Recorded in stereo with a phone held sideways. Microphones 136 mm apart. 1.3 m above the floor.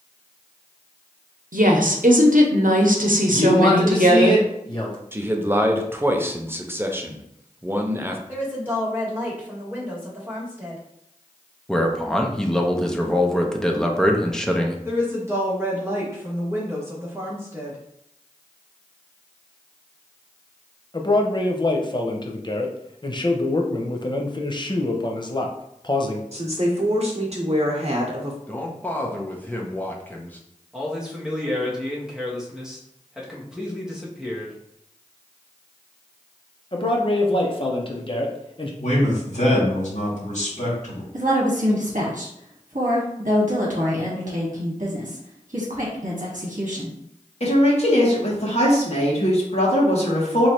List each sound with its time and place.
1.5 s a woman speaking: 85° right, 0.7 m
3.3 s a man speaking: 35° left (ahead or behind), 0.9 m
5.1 s a man speaking: 15° right (ahead or behind), 0.5 m
8.3 s a woman speaking: 15° right (ahead or behind), 1.4 m
11.7 s a man speaking: 5° left (ahead or behind), 0.5 m
14.8 s a woman speaking: 20° right (ahead or behind), 0.9 m
20.9 s a man speaking: 35° left (ahead or behind), 0.6 m
26.3 s a woman speaking: 50° right (ahead or behind), 0.8 m
28.5 s a man speaking: 15° left (ahead or behind), 0.8 m
30.7 s a man speaking: 5° right (ahead or behind), 1.0 m
36.7 s a man speaking: 40° left (ahead or behind), 0.7 m
38.8 s a man speaking: 65° left (ahead or behind), 1.8 m
41.1 s a woman speaking: 60° right (ahead or behind), 1.1 m
47.4 s a woman speaking: 55° left (ahead or behind), 1.2 m